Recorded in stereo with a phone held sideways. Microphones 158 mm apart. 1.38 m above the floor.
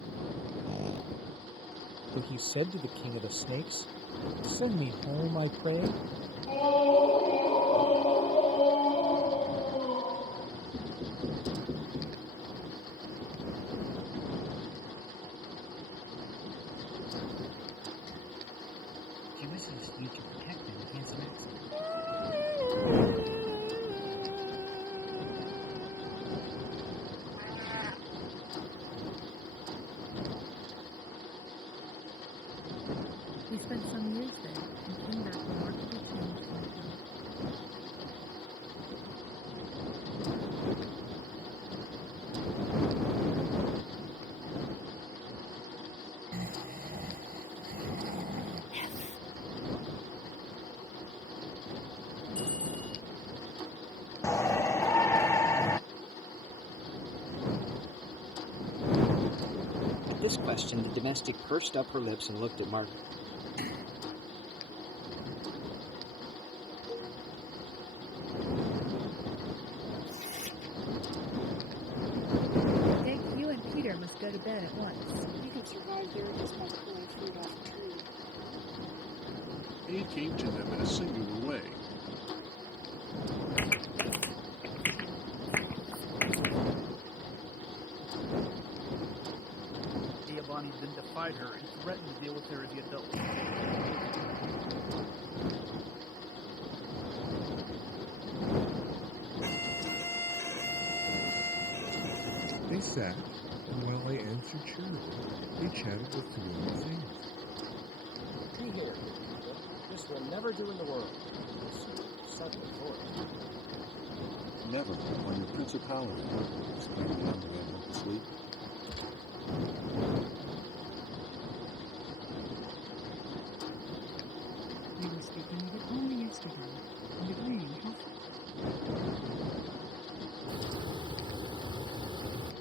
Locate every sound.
0.7 s a squeak: 40° right (ahead or behind)
2.1 s a man speaking: 35° right (ahead or behind)
6.5 s a scream: 45° left (ahead or behind)
10.7 s knocking: 30° right (ahead or behind)
19.4 s a man speaking: 70° left (ahead or behind)
21.7 s singing: 15° right (ahead or behind)
27.4 s a cat meowing: 25° right (ahead or behind)
33.5 s a woman speaking: 10° left (ahead or behind)
46.3 s snoring: 65° right (ahead or behind)
48.7 s whispering: 50° left (ahead or behind)
52.4 s a bell: 5° left (ahead or behind)
54.2 s a shout: 20° left (ahead or behind)
60.1 s a man speaking: 40° right (ahead or behind)
63.6 s a door slam: 80° right
66.9 s a cowbell: 25° right (ahead or behind)
70.1 s tearing paper: 55° left (ahead or behind)
73.0 s a woman speaking: 75° right (ahead or behind)
75.4 s a woman speaking: 55° right (ahead or behind)
79.9 s a man speaking: centre (ahead or behind)
83.5 s a pop: 10° left (ahead or behind)
90.3 s a man speaking: 10° right (ahead or behind)
93.1 s an explosion: 55° left (ahead or behind)
99.4 s a violin: 15° left (ahead or behind)
102.7 s a man speaking: 70° right (ahead or behind)
108.6 s a man speaking: 35° left (ahead or behind)
114.6 s a man speaking: 40° left (ahead or behind)
118.9 s a gunshot: 35° right (ahead or behind)
125.0 s a woman speaking: 50° left (ahead or behind)
130.5 s a hiss: 30° right (ahead or behind)